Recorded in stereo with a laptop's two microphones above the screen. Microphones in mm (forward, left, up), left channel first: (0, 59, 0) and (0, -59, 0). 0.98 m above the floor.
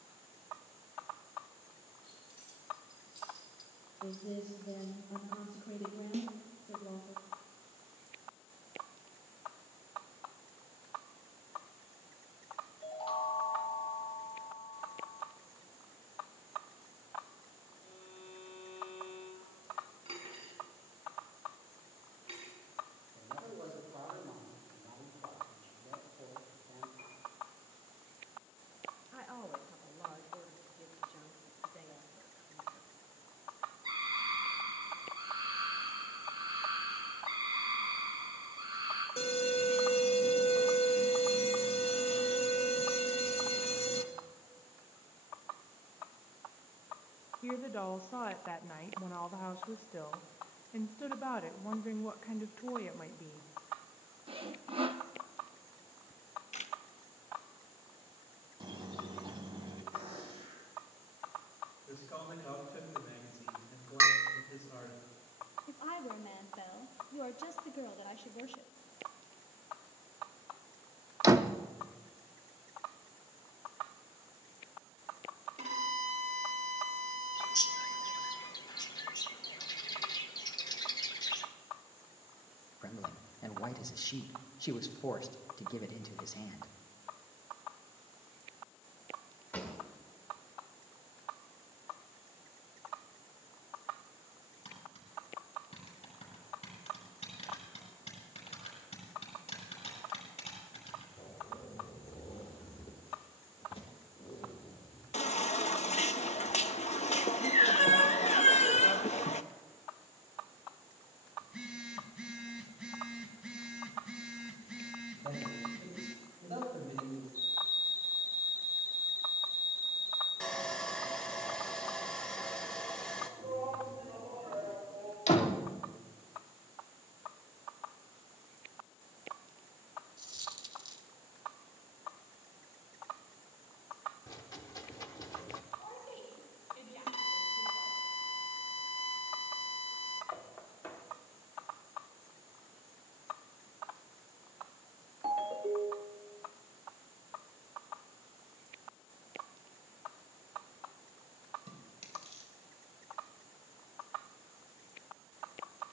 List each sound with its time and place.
2.0 s keys jangling: 50° right (ahead or behind), 5 m; by 5.0 s 30° right (ahead or behind), 2 m
4.0 s a woman speaking: 45° left (ahead or behind), 2.0 m
6.1 s a snare drum: 70° right (ahead or behind), 0.7 m
12.8 s a chime: 50° left (ahead or behind), 0.8 m
17.8 s a violin: 80° left, 4 m
20.1 s cutlery clinking: 60° right (ahead or behind), 5.5 m
23.1 s a man speaking: 55° right (ahead or behind), 4 m
27.0 s a piano: 85° right, 6 m
29.1 s a woman speaking: 10° right (ahead or behind), 1.7 m
33.8 s a scream: 40° right (ahead or behind), 7.5 m
39.2 s an alarm: 55° left (ahead or behind), 1.0 m
47.4 s a woman speaking: 20° left (ahead or behind), 0.6 m
54.3 s sawing: 50° right (ahead or behind), 0.7 m
56.1 s a camera shutter: 85° left, 0.7 m
58.6 s a squeak: 45° right (ahead or behind), 1.1 m
59.9 s a gunshot: 60° right (ahead or behind), 5.5 m
61.9 s a man speaking: 25° left (ahead or behind), 3.5 m
64.0 s a bell: 25° right (ahead or behind), 0.7 m
65.7 s a woman speaking: 70° left (ahead or behind), 1.2 m
71.2 s a door slam: 30° right (ahead or behind), 0.9 m
75.6 s a violin: 80° right, 4.5 m
77.3 s a bird: 35° left (ahead or behind), 0.7 m
82.8 s a man speaking: 35° left (ahead or behind), 1.0 m
89.5 s a pop: 15° left (ahead or behind), 2 m
94.7 s tapping: 65° left (ahead or behind), 5.5 m
101.2 s a zipper: 60° left (ahead or behind), 4 m
105.1 s a baby crying: 75° left (ahead or behind), 0.7 m
111.4 s a phone buzzing: 5° right (ahead or behind), 3.5 m
115.2 s a man speaking: 75° right (ahead or behind), 5 m
117.3 s a fire alarm: 25° right (ahead or behind), 9.5 m
120.4 s sawing: 10° left (ahead or behind), 1.3 m
123.4 s a shout: 55° right (ahead or behind), 2.5 m
125.3 s a door slam: 75° left (ahead or behind), 1.9 m
130.2 s a dropped coin: 40° right (ahead or behind), 1.3 m
134.3 s a rattle: 30° left (ahead or behind), 1.0 m
135.7 s a woman speaking: 75° left (ahead or behind), 5 m
137.1 s a violin: 55° left (ahead or behind), 0.6 m
140.3 s knocking: 25° left (ahead or behind), 2 m
145.2 s a ringtone: 60° right (ahead or behind), 1.1 m
151.7 s chewing: 65° right (ahead or behind), 2.5 m